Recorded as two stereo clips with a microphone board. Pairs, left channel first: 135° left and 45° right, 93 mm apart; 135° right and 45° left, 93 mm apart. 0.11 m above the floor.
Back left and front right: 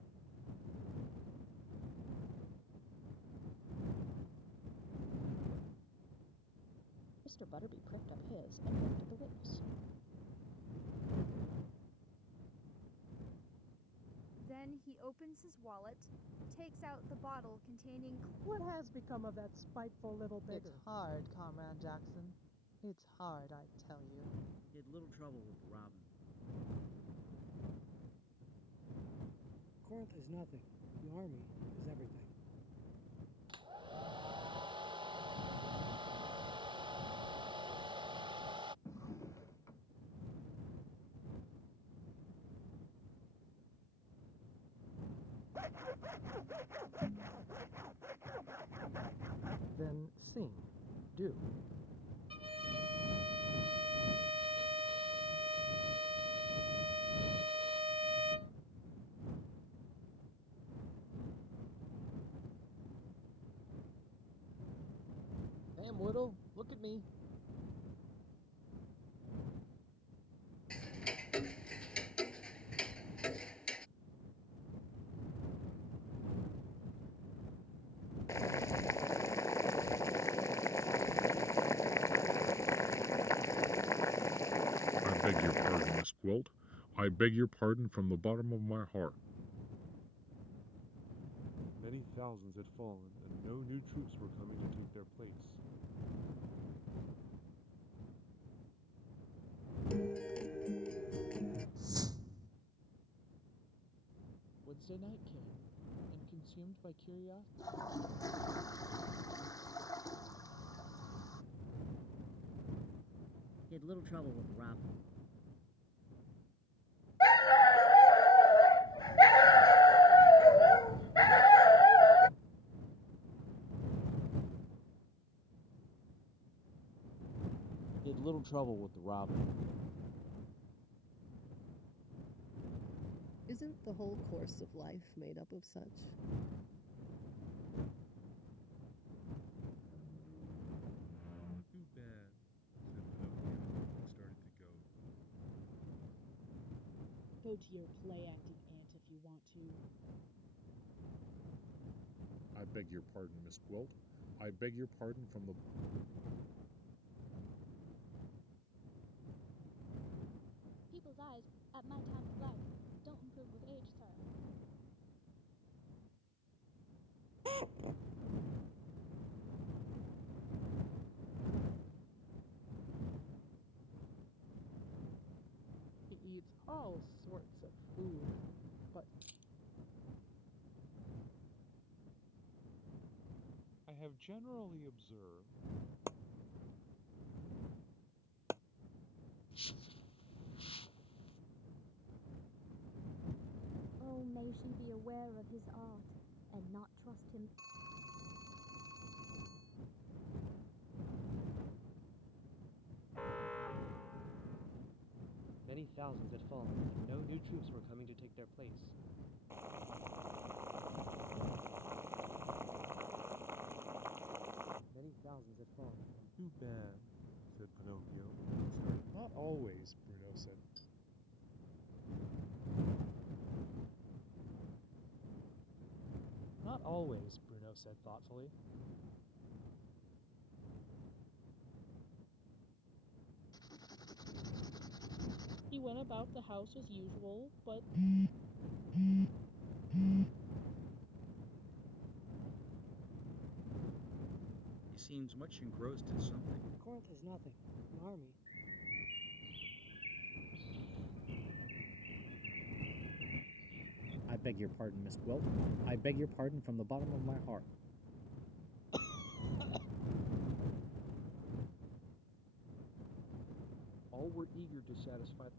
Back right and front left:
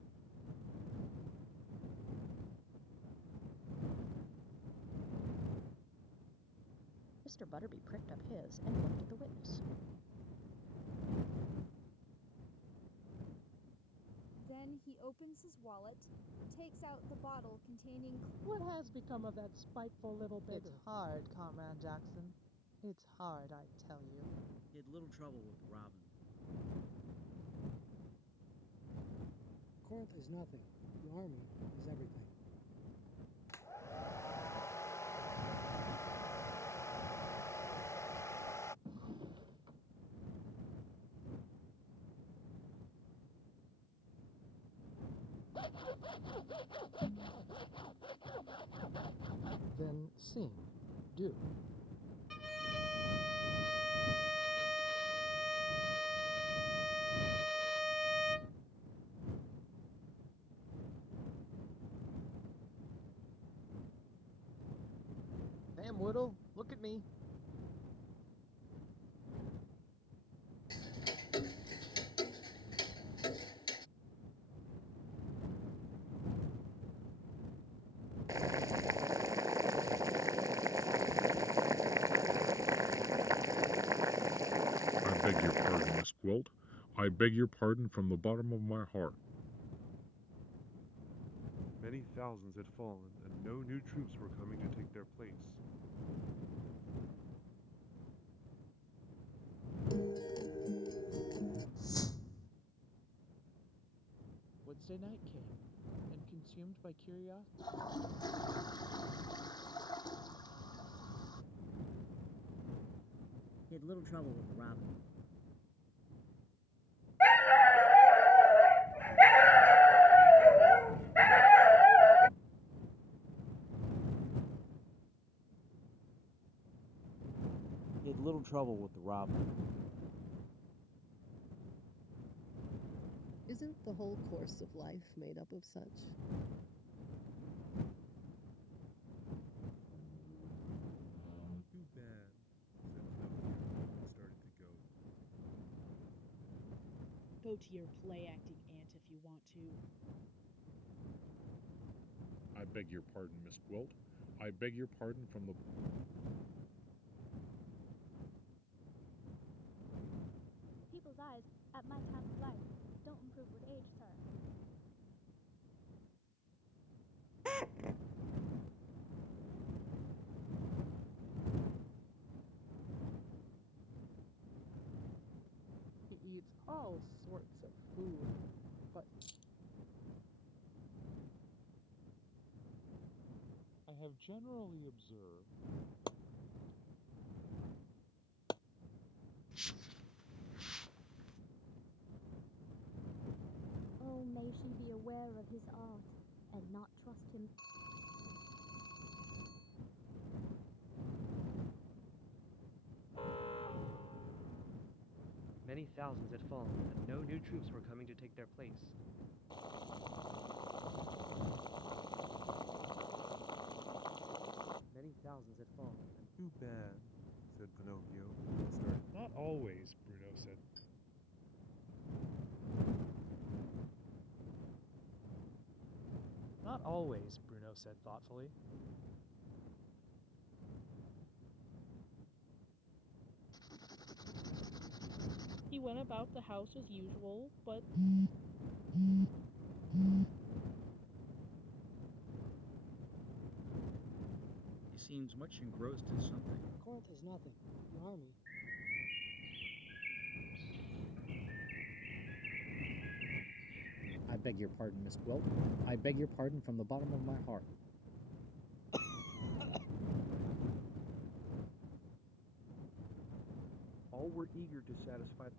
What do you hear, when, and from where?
7.2 s a woman speaking: 145° left
14.4 s a woman speaking: 125° right
18.4 s a woman speaking: 10° left
20.5 s a woman speaking: 90° left
24.7 s a man speaking: 130° left
29.8 s a man speaking: 100° right
33.5 s a hair dryer: 75° right
38.9 s a drawer: 80° left
45.5 s scissors: 105° right
49.7 s a man speaking: 110° right
52.3 s a violin: 40° right
65.8 s a man speaking: 50° right
70.7 s ticking: 150° right
78.3 s boiling: 90° left
85.0 s a man speaking: 95° right
91.8 s a man speaking: 55° right
99.9 s a guitar: 150° right
101.8 s a whoosh: 90° right
104.7 s a woman speaking: 145° left
107.6 s a toilet flushing: 175° right
113.7 s a man speaking: 105° right
117.2 s a dog barking: 160° left
128.0 s a man speaking: 105° left
133.5 s a woman speaking: 175° right
139.9 s a squeak: 150° right
141.7 s a man speaking: 75° left
147.4 s a woman speaking: 45° right
152.6 s a man speaking: 70° right
160.9 s a woman speaking: 70° right
167.4 s a drill: 35° right
176.1 s a woman speaking: 95° left
179.2 s a dropped coin: 115° right
183.9 s a man speaking: 130° right
186.1 s chopping: 100° right
189.5 s a whoosh: 130° left
194.0 s a woman speaking: 90° right
197.6 s a phone ringing: 95° right
203.2 s an alarm: 145° right
205.6 s a man speaking: 35° right
209.5 s boiling: 105° right
214.9 s a man speaking: 40° right
216.4 s a man speaking: 80° right
219.1 s a man speaking: 25° right
220.8 s a squeak: 150° left
226.6 s a man speaking: 140° left
233.5 s writing: straight behind
235.7 s a woman speaking: 25° right
237.9 s a phone buzzing: 55° left
244.9 s a man speaking: 5° left
246.8 s a man speaking: 100° right
248.5 s a bird: 45° right
254.3 s a man speaking: 95° right
258.9 s a cough: 175° left
264.1 s a man speaking: 160° left